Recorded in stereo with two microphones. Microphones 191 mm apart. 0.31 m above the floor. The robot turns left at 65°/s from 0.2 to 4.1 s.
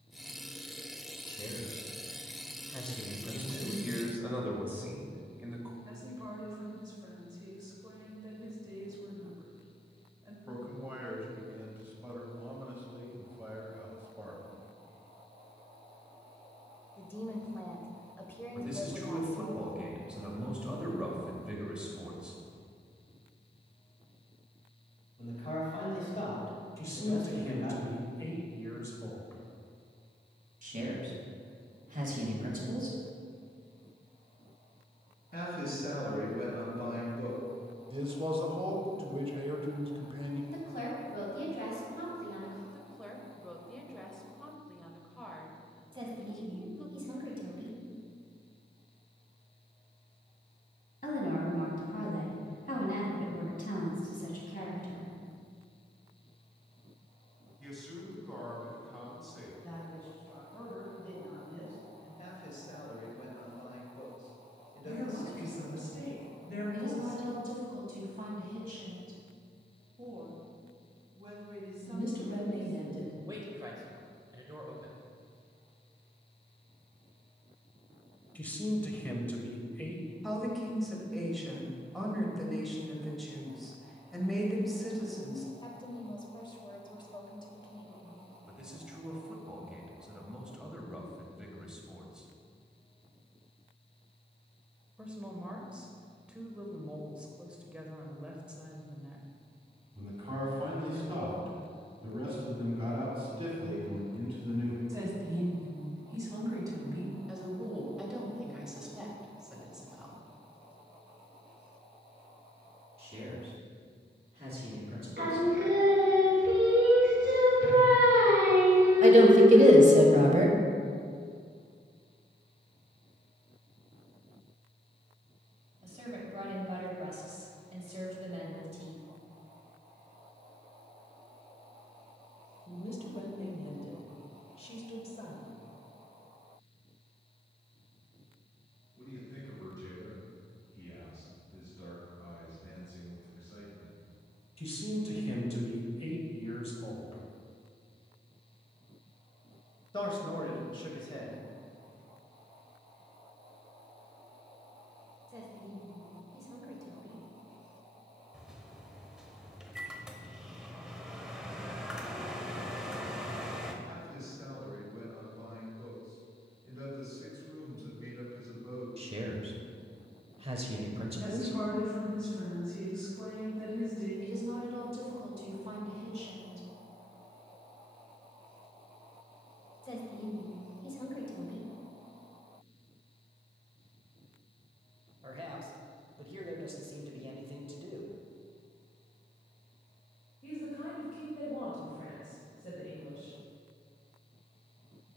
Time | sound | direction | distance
1.2 | a man speaking | 20° left (ahead or behind) | 1.1 m
3.3 | a man speaking | 10° left (ahead or behind) | 1.2 m
5.8 | a woman speaking | 20° right (ahead or behind) | 1.4 m
10.5 | a man speaking | 10° right (ahead or behind) | 1.4 m
17.0 | a woman speaking | 10° left (ahead or behind) | 0.9 m
18.6 | a man speaking | 5° right (ahead or behind) | 1.5 m
25.2 | a man speaking | 40° left (ahead or behind) | 1.9 m
26.8 | a man speaking | 15° left (ahead or behind) | 1.3 m
30.6 | a man speaking | 45° right (ahead or behind) | 1.7 m
35.3 | a man speaking | 55° left (ahead or behind) | 2.5 m
37.9 | a man speaking | 30° right (ahead or behind) | 0.9 m
40.5 | a woman speaking | 55° left (ahead or behind) | 2.5 m
42.7 | a woman speaking | 5° left (ahead or behind) | 1.1 m
45.9 | a woman speaking | 25° right (ahead or behind) | 1.9 m
51.0 | a woman speaking | 45° left (ahead or behind) | 2 m
57.6 | a man speaking | centre (ahead or behind) | 2.5 m
59.6 | a man speaking | 10° left (ahead or behind) | 1.9 m
62.2 | a man speaking | 40° left (ahead or behind) | 1.6 m
64.8 | a woman speaking | 65° left (ahead or behind) | 3 m
66.7 | a woman speaking | 45° right (ahead or behind) | 1.7 m
70.0 | a woman speaking | 35° right (ahead or behind) | 2 m
71.8 | a woman speaking | 50° left (ahead or behind) | 2.5 m
73.2 | a man speaking | 20° right (ahead or behind) | 1.1 m
78.3 | a man speaking | 10° left (ahead or behind) | 1.0 m
80.2 | a woman speaking | centre (ahead or behind) | 1.5 m
85.6 | a woman speaking | 25° left (ahead or behind) | 1.0 m
88.5 | a man speaking | 5° right (ahead or behind) | 1.2 m
95.0 | a woman speaking | 5° right (ahead or behind) | 0.9 m
100.0 | a man speaking | 30° right (ahead or behind) | 2.5 m
104.9 | a woman speaking | 20° right (ahead or behind) | 2.5 m
107.3 | a woman speaking | 5° right (ahead or behind) | 1.7 m
113.0 | a man speaking | 30° right (ahead or behind) | 2.5 m
115.2 | singing | 65° right (ahead or behind) | 1.5 m
119.0 | a woman speaking | 40° right (ahead or behind) | 1.1 m
125.8 | a woman speaking | 35° right (ahead or behind) | 2 m
132.7 | a woman speaking | 30° left (ahead or behind) | 1.1 m
139.0 | a man speaking | 20° left (ahead or behind) | 3 m
144.6 | a man speaking | 30° left (ahead or behind) | 1.3 m
149.9 | a man speaking | 25° left (ahead or behind) | 1.5 m
155.3 | a woman speaking | 15° right (ahead or behind) | 0.9 m
158.3 | a microwave | 5° right (ahead or behind) | 0.8 m
163.8 | a man speaking | 20° right (ahead or behind) | 3 m
169.0 | a man speaking | 30° right (ahead or behind) | 0.9 m
171.2 | a woman speaking | 5° left (ahead or behind) | 2.5 m
174.2 | a woman speaking | 35° right (ahead or behind) | 2.5 m
179.8 | a woman speaking | 25° left (ahead or behind) | 1.5 m
185.2 | a man speaking | 30° right (ahead or behind) | 1.0 m
190.4 | a woman speaking | 40° left (ahead or behind) | 1.6 m